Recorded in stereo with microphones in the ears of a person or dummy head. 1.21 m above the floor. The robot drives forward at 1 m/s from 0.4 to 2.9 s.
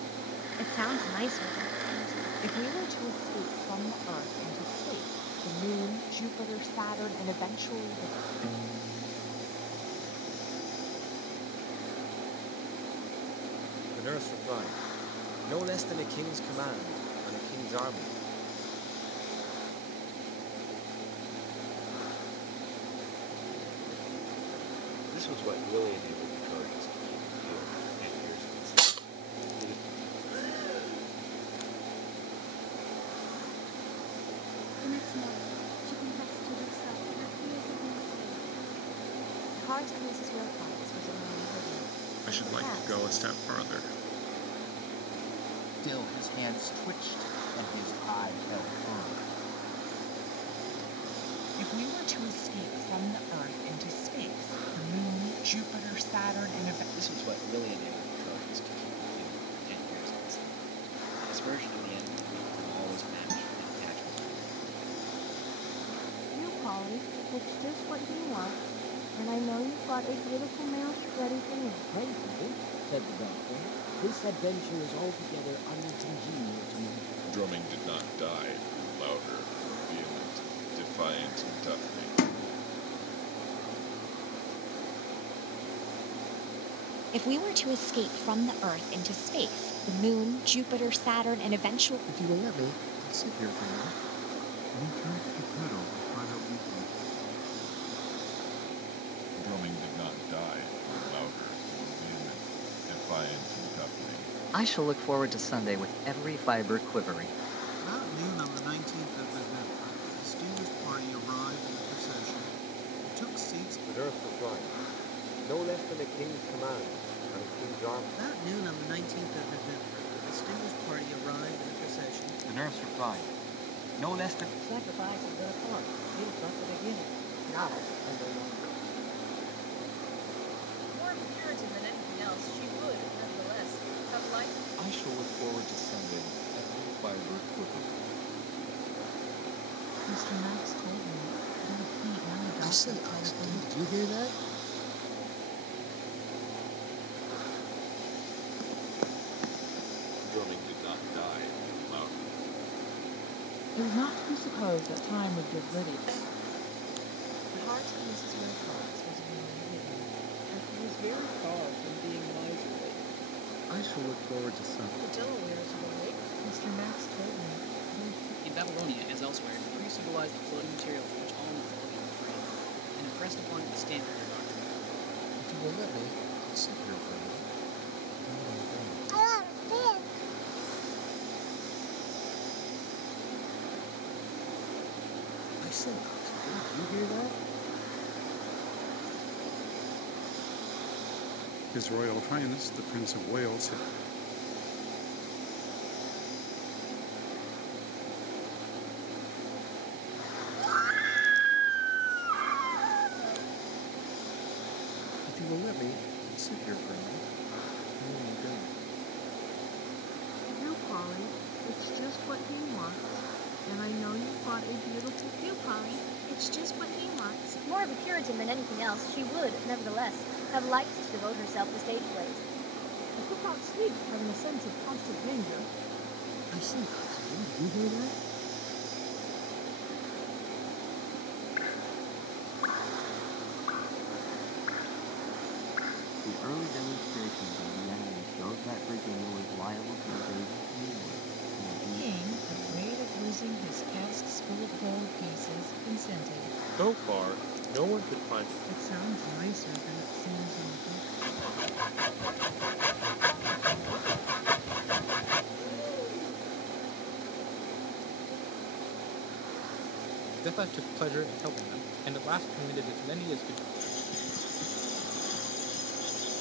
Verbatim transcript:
It sounds nicer that way, doesn't it? If we were to escape from the Earth into space, the moon, Jupiter, Saturn, and eventually the The nurse replied, "No less than a king's command and a king's army." This was what really enabled the Trojans to keep the field for ten years in this area. It The next morning, she confessed to herself that her fears had been mistaken. The card to Missus Wilcox was a man hidden. I should like to go a step further. Still, his hands twitched and his eye held firm. If we were to escape from the Earth into space, the moon, Jupiter, Saturn, and... This was what really enabled the Trojans to keep the field for ten years in this area. The dispersion of the enemy fleet was always managed from the detachment line. Now, Polly, it's just what you want, and I know you've got a beautiful mouse ready for me. Thank you, said the doctor. This adventure is altogether uncongenial to me. Drumming did not die. It grew louder, more vehement, defiant, and deafening. If we were to escape from the Earth into space, the moon, Jupiter, Saturn, and eventually... If you will let me, I'll sit here for a minute. Return to Geppetto to find out weekly. Drumming did not die. It grew louder, more vehement, defiant, and deafening. I shall look forward to Sunday with every fiber quivering. About noon on the nineteenth of November, a distinguished party arrived in the procession and took seats... The nurse replied, "No less than a king's command and a king's army." About noon on the nineteenth of November, a distinguished party arrived in the procession. The nurse replied, "No less than..." Sacrifice has been a part. Here's something again. Now, and no longer. More Puritan than anything else, she would, nevertheless, have liked... I shall look forward to Sunday with every fiber quivering. Mister Max told me that a faint young adult... I say, Oxton, did you hear that? Drumming did not die, it grew louder. It was not to be supposed that time would give Lydia. The heart of Missus Wilcox was a man hidden, and he was very far from being miserly. I shall look forward to Sunday. The Delawares are awake. Mister Max told me that in Babylonia, as elsewhere, the priests utilized the floating material from which all mythology was framed, and impressed upon it the stamp of their doctrine. If you will let me, I'll sit here for a minute. I say, Oxford, did you hear that? His Royal Highness, the Prince of Wales, had... If you will let me, I'll sit here for a minute. When will you go? No, Polly. It's just what he wants. And I know you've got a beautiful... No, Polly. It's just what he wants. More of a Puritan than anything else, she would, nevertheless, have liked to devote herself to stage plays. I could not sleep, having a sense of constant danger. I say, Oxygen, did you hear that? The early demonstrations of the enemy showed that Virginia was liable to invasion from the north. Being afraid of losing his casks full of gold pieces, consented. So far, no one could find it. It sounds nicer than it seems in the book. Zephyr took pleasure in helping them, and at last permitted as many as could...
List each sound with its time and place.
0.6 s a woman speaking: 15° left (ahead or behind); by 2.3 s 5° left (ahead or behind)
2.4 s a woman speaking: 50° left (ahead or behind); by 8.2 s 25° left (ahead or behind)
8.4 s a piano: 5° right (ahead or behind)
14.0 s a man speaking: 20° right (ahead or behind)
25.1 s a man speaking: 30° right (ahead or behind)
28.8 s tearing paper: 30° right (ahead or behind)
30.3 s breathing: 35° right (ahead or behind)
34.8 s a woman speaking: 45° right (ahead or behind)
39.6 s a woman speaking: 20° left (ahead or behind)
42.3 s a man speaking: 80° right
45.8 s a man speaking: 30° left (ahead or behind)
51.6 s a woman speaking: 65° right (ahead or behind)
56.9 s a man speaking: 50° right (ahead or behind)
63.3 s a guitar: 55° right (ahead or behind)
66.4 s a woman speaking: 20° left (ahead or behind)
71.9 s a man speaking: 40° left (ahead or behind)
77.2 s a man speaking: 50° right (ahead or behind)
82.2 s a thud: 60° left (ahead or behind)
87.1 s a woman speaking: 40° right (ahead or behind)
92.1 s a man speaking: 75° right (ahead or behind)
94.7 s a man speaking: 5° left (ahead or behind)
99.4 s a man speaking: 35° right (ahead or behind)
104.5 s a man speaking: 10° left (ahead or behind)
107.8 s a man speaking: 70° right (ahead or behind)
113.9 s a man speaking: 20° left (ahead or behind)
118.1 s a man speaking: 60° right (ahead or behind)
122.5 s a man speaking: centre (ahead or behind)
124.6 s a man speaking: 30° right (ahead or behind)
127.5 s a man speaking: 15° right (ahead or behind)
130.9 s a woman speaking: 55° right (ahead or behind)
134.8 s a man speaking: 30° right (ahead or behind)
140.1 s a woman speaking: 80° right
142.6 s a man speaking: 25° right (ahead or behind)
148.6 s running footsteps: 85° right; by 149.9 s 80° right
150.2 s a man speaking: 40° right (ahead or behind)
153.8 s a woman speaking: 35° left (ahead or behind)
156.1 s a snare drum: 65° right (ahead or behind)
157.5 s a woman speaking: 85° right
160.7 s a woman speaking: 30° right (ahead or behind)
163.7 s a man speaking: 15° right (ahead or behind)
165.0 s a woman speaking: 60° right (ahead or behind)
166.4 s a woman speaking: 50° right (ahead or behind)
168.4 s a man speaking: 50° right (ahead or behind)
175.4 s a man speaking: 55° right (ahead or behind)
179.1 s a child speaking: 70° right (ahead or behind)
185.6 s a man speaking: 55° left (ahead or behind)
191.7 s a man speaking: 50° left (ahead or behind)
200.6 s a scream: 75° right (ahead or behind)
205.3 s a man speaking: 65° left (ahead or behind)
210.6 s a woman speaking: 25° left (ahead or behind)
215.4 s a woman speaking: 60° right (ahead or behind)
217.7 s a woman speaking: 5° right (ahead or behind)
223.2 s a woman speaking: 25° right (ahead or behind)
226.5 s a man speaking: 85° right
231.6 s dripping: 50° left (ahead or behind)
236.2 s a man speaking: 15° left (ahead or behind)
241.8 s a woman speaking: 55° right (ahead or behind)
246.8 s a man speaking: 40° right (ahead or behind)
248.7 s a woman speaking: 70° right (ahead or behind)
251.2 s sawing: 20° left (ahead or behind)
255.5 s breathing: 20° left (ahead or behind)
260.4 s a man speaking: 30° right (ahead or behind)
263.8 s a bird: 50° left (ahead or behind)